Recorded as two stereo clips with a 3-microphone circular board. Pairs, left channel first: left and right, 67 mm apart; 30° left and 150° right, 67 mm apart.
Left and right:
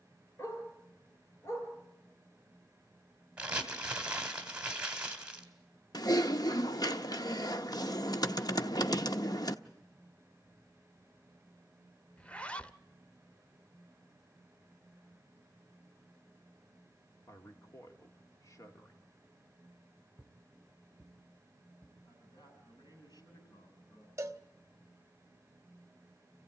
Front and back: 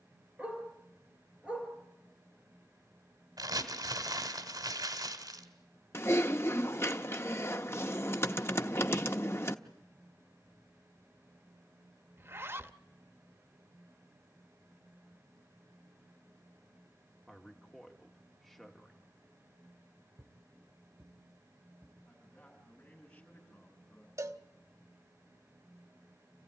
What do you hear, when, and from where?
0.4 s a dog barking: 135° left, 5.5 m
3.4 s crumpling: 165° right, 2 m
5.9 s typing on a keyboard: 80° left, 0.8 m
12.2 s a zipper: 160° left, 0.7 m
17.3 s a man speaking: 115° left, 2 m
20.2 s footsteps: 170° right, 1.9 m; by 21.9 s 145° left, 3.5 m
22.1 s a man speaking: 95° left, 7.5 m
24.2 s a cowbell: 125° right, 1.0 m